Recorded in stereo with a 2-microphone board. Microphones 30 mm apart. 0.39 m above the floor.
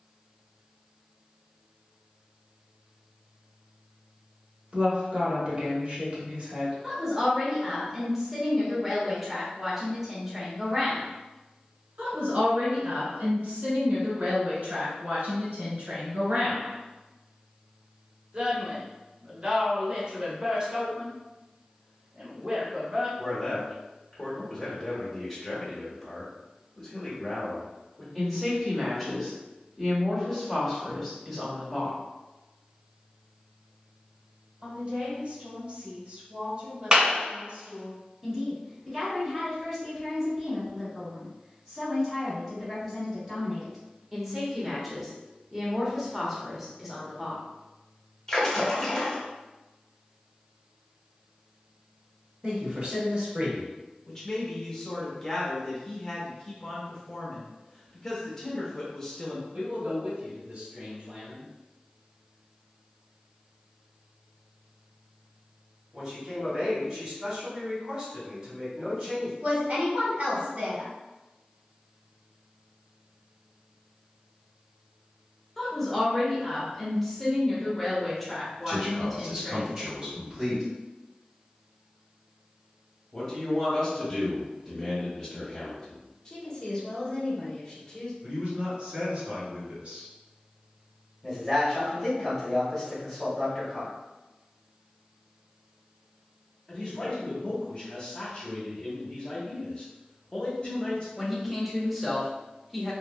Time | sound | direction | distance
4.7 | a woman speaking | 40° right (ahead or behind) | 1.1 m
6.8 | a woman speaking | 10° right (ahead or behind) | 0.8 m
12.0 | a woman speaking | 60° right (ahead or behind) | 1.7 m
18.3 | a woman speaking | 30° right (ahead or behind) | 1.1 m
23.2 | a man speaking | 5° left (ahead or behind) | 0.9 m
28.1 | a woman speaking | 5° left (ahead or behind) | 1.0 m
34.6 | a woman speaking | 40° right (ahead or behind) | 1.9 m
36.9 | a clap | 25° right (ahead or behind) | 1.6 m
38.2 | a woman speaking | 10° right (ahead or behind) | 1.3 m
44.1 | a woman speaking | 5° right (ahead or behind) | 0.9 m
48.3 | a splash | 15° left (ahead or behind) | 0.8 m
52.4 | a man speaking | 35° right (ahead or behind) | 0.9 m
54.1 | a man speaking | 20° left (ahead or behind) | 0.8 m
59.5 | a man speaking | 30° right (ahead or behind) | 1.6 m
65.9 | a man speaking | 25° right (ahead or behind) | 1.8 m
69.4 | a woman speaking | 50° right (ahead or behind) | 1.8 m
75.6 | a woman speaking | 5° left (ahead or behind) | 0.9 m
78.7 | a man speaking | 20° right (ahead or behind) | 1.4 m
83.1 | a man speaking | 5° left (ahead or behind) | 1.5 m
86.2 | a woman speaking | 25° left (ahead or behind) | 0.9 m
88.2 | a man speaking | 30° right (ahead or behind) | 1.6 m
91.2 | a man speaking | 5° right (ahead or behind) | 1.4 m
96.7 | a man speaking | 30° left (ahead or behind) | 0.9 m
101.2 | a man speaking | 5° right (ahead or behind) | 0.8 m